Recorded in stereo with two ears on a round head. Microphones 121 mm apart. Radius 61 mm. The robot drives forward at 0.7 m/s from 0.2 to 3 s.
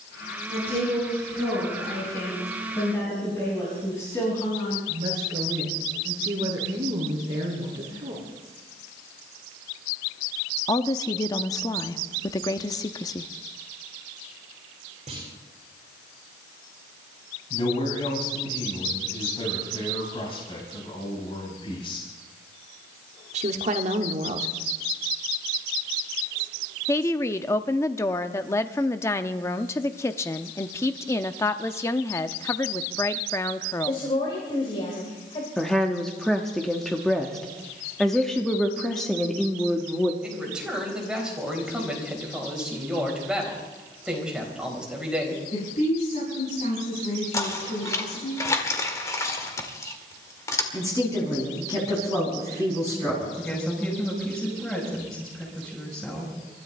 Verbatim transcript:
The table was cold, I think, from that of the bailiff who still hung on. Let's go in and see whether anyone was there in want of help. All this he did on the sly, with the greatest secrecy. Nowhere else in England is there a fairer prospect of old world peace. She was quite alone in the world. Katie Reed opened the door that led from the dining room to the kitchen and peeped in a thoughtless young head covered with bright brown curls. The sorority enthusiasm. Her hand was pressed against her breast, as if she were repressing an inward voice. In return, the Vassfor incumbent had to follow the Signor to battle, thing which happened almost every day. If these circumstances raised your curiosity... Instinctively, he kept afloat with feeble stroke. I guess I'll give him a piece of bread, said Missus Pepper to herself.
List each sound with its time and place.
0.5 s a woman speaking: 15° left (ahead or behind), 7 m; by 4.8 s 20° left (ahead or behind), 5.5 m
4.9 s a woman speaking: 30° right (ahead or behind), 6 m
10.7 s a woman speaking: 25° left (ahead or behind), 0.8 m
15.1 s a clunk: 45° right (ahead or behind), 8 m
17.5 s a man speaking: 35° left (ahead or behind), 4.5 m
23.3 s a woman speaking: 50° right (ahead or behind), 1.6 m
26.9 s a woman speaking: 20° left (ahead or behind), 0.7 m
33.9 s a woman speaking: 35° left (ahead or behind), 2.5 m
35.6 s a woman speaking: centre (ahead or behind), 1.1 m
40.2 s a man speaking: 5° right (ahead or behind), 4 m
45.5 s a woman speaking: 55° left (ahead or behind), 6 m
47.3 s knocking: 20° left (ahead or behind), 1.8 m
50.7 s a woman speaking: 25° left (ahead or behind), 5.5 m
53.4 s a woman speaking: 5° left (ahead or behind), 7.5 m